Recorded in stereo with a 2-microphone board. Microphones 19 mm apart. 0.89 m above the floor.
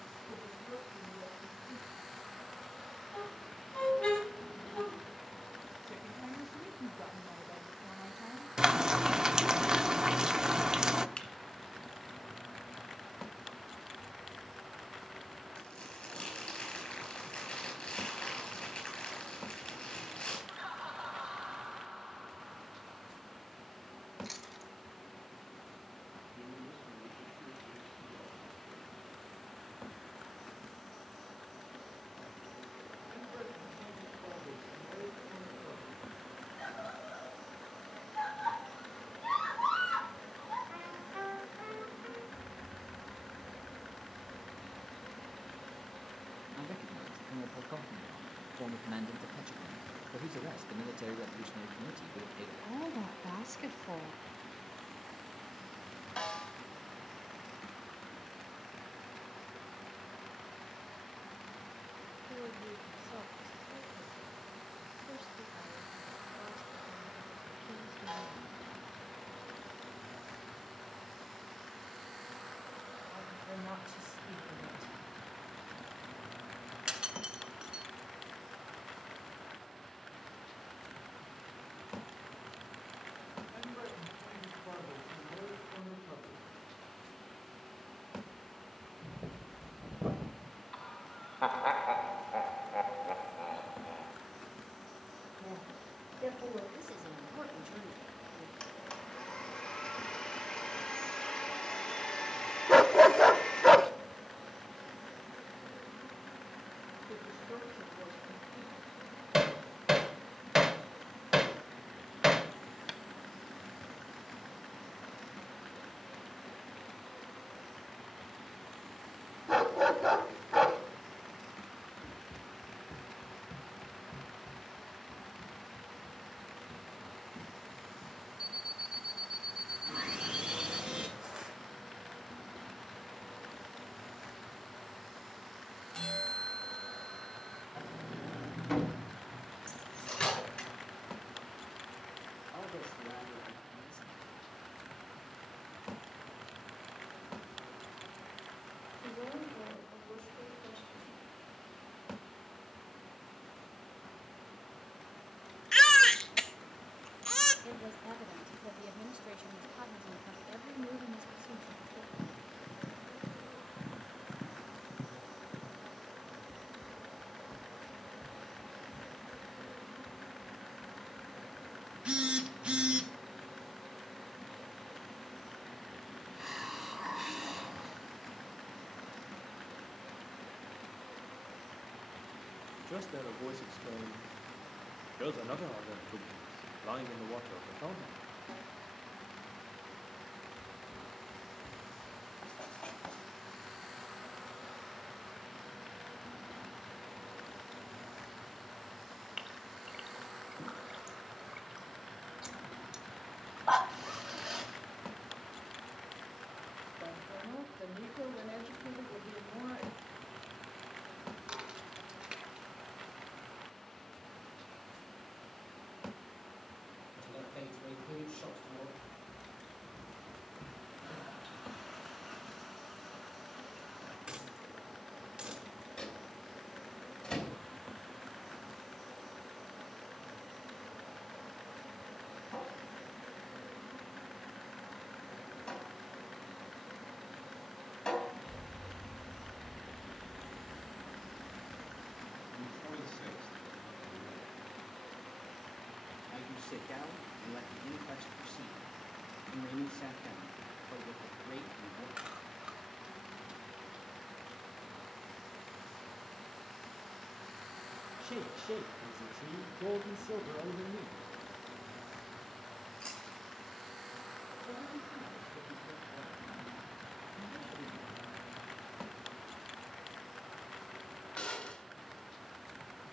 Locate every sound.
0.3 s a woman speaking: 35° left (ahead or behind), 6.5 m
3.1 s a squeak: 70° left (ahead or behind), 4.5 m
5.8 s a woman speaking: 5° right (ahead or behind), 0.9 m
8.6 s frying: 40° right (ahead or behind), 0.5 m
11.2 s breaking glass: 55° left (ahead or behind), 1.7 m
14.0 s an explosion: 15° right (ahead or behind), 0.9 m
15.6 s crumpling: 70° left (ahead or behind), 5.5 m
20.5 s laughter: 65° right (ahead or behind), 1.8 m
24.2 s chewing: 5° right (ahead or behind), 1.1 m
26.3 s a man speaking: 10° left (ahead or behind), 3 m
33.1 s a man speaking: 35° right (ahead or behind), 2.5 m
36.6 s a scream: 40° left (ahead or behind), 2.0 m
40.7 s a trumpet: 75° right (ahead or behind), 1.8 m
42.3 s an explosion: 20° right (ahead or behind), 2.5 m
46.6 s a man speaking: 55° right (ahead or behind), 0.6 m
52.6 s a woman speaking: 10° left (ahead or behind), 0.7 m
56.2 s a snare drum: 55° left (ahead or behind), 0.9 m
62.3 s a woman speaking: 35° right (ahead or behind), 0.7 m
68.1 s a snare drum: 45° right (ahead or behind), 1.7 m
73.1 s a woman speaking: 40° right (ahead or behind), 3.5 m
76.9 s breaking glass: 50° right (ahead or behind), 1.2 m
83.5 s a man speaking: 25° left (ahead or behind), 3 m
88.3 s breathing: 70° right (ahead or behind), 1.3 m
90.7 s laughter: 20° left (ahead or behind), 0.6 m
95.4 s a woman speaking: 75° right (ahead or behind), 3 m
96.7 s a woman speaking: 55° right (ahead or behind), 1.3 m
98.6 s a blender: 50° left (ahead or behind), 1.7 m
102.7 s a dog barking: 20° left (ahead or behind), 0.5 m
107.1 s a woman speaking: 45° right (ahead or behind), 1.7 m
109.3 s hammering: 20° right (ahead or behind), 0.6 m
112.9 s tapping: 10° right (ahead or behind), 0.6 m
119.5 s a dog barking: 15° right (ahead or behind), 1.1 m
122.0 s running footsteps: 15° left (ahead or behind), 0.9 m; by 128.2 s 75° right (ahead or behind), 4.5 m
128.4 s an alarm clock: 50° right (ahead or behind), 0.5 m
129.9 s sawing: 60° right (ahead or behind), 4.5 m
131.2 s crushing: 40° right (ahead or behind), 3 m
135.9 s a bell: 40° left (ahead or behind), 0.7 m
137.8 s a sliding door: 10° left (ahead or behind), 1.6 m
139.7 s cutlery clinking: 50° left (ahead or behind), 6 m
142.5 s a man speaking: 60° left (ahead or behind), 1.5 m
149.0 s a woman speaking: 65° left (ahead or behind), 4 m
155.7 s a baby crying: 30° left (ahead or behind), 0.5 m
157.6 s a woman speaking: 70° right (ahead or behind), 0.6 m
162.1 s tapping: 60° left (ahead or behind), 0.7 m
166.5 s running footsteps: 15° left (ahead or behind), 0.8 m; by 171.9 s 55° left (ahead or behind), 3 m
172.1 s a phone buzzing: 70° right (ahead or behind), 1.1 m
176.3 s a hiss: 15° right (ahead or behind), 1.5 m
182.8 s a man speaking: 5° right (ahead or behind), 0.9 m
188.5 s a snare drum: 65° right (ahead or behind), 1.7 m
190.6 s running footsteps: 40° left (ahead or behind), 2.5 m; by 192.2 s 60° left (ahead or behind), 2 m
192.4 s writing: 85° left, 1.6 m
199.4 s a gasp: 40° right (ahead or behind), 1.7 m
203.9 s a zipper: 15° right (ahead or behind), 1.5 m
207.0 s a woman speaking: 35° right (ahead or behind), 1.5 m
211.4 s a crack: 70° right (ahead or behind), 2.5 m
217.2 s a man speaking: 60° left (ahead or behind), 5.5 m
219.0 s running footsteps: 20° left (ahead or behind), 4 m; by 220.8 s 30° left (ahead or behind), 2.5 m
221.0 s a toilet flushing: 5° left (ahead or behind), 2.5 m
224.3 s a dropped coin: 70° right (ahead or behind), 4.5 m
226.0 s a microwave: 45° left (ahead or behind), 3 m
232.5 s a cupboard door: 45° left (ahead or behind), 3 m
238.5 s an explosion: 15° left (ahead or behind), 5.5 m
242.5 s a man speaking: 70° left (ahead or behind), 1.7 m
246.3 s a man speaking: 50° left (ahead or behind), 1.3 m
252.2 s chewing: 65° right (ahead or behind), 2 m
258.2 s a man speaking: 30° right (ahead or behind), 1.0 m
263.0 s chewing: 50° left (ahead or behind), 6 m
264.6 s a man speaking: 30° left (ahead or behind), 6 m
271.4 s a gunshot: 75° left (ahead or behind), 1.8 m